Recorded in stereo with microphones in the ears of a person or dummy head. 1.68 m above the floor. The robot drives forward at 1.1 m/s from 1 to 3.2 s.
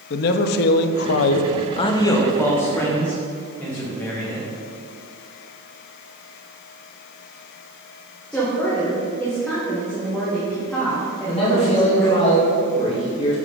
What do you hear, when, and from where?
0.1 s a man speaking: 65° left (ahead or behind), 0.6 m
1.8 s a man speaking: 35° left (ahead or behind), 0.7 m; by 4.5 s 10° left (ahead or behind), 2 m
8.3 s a woman speaking: 5° left (ahead or behind), 1.4 m
11.3 s a man speaking: 35° left (ahead or behind), 1.7 m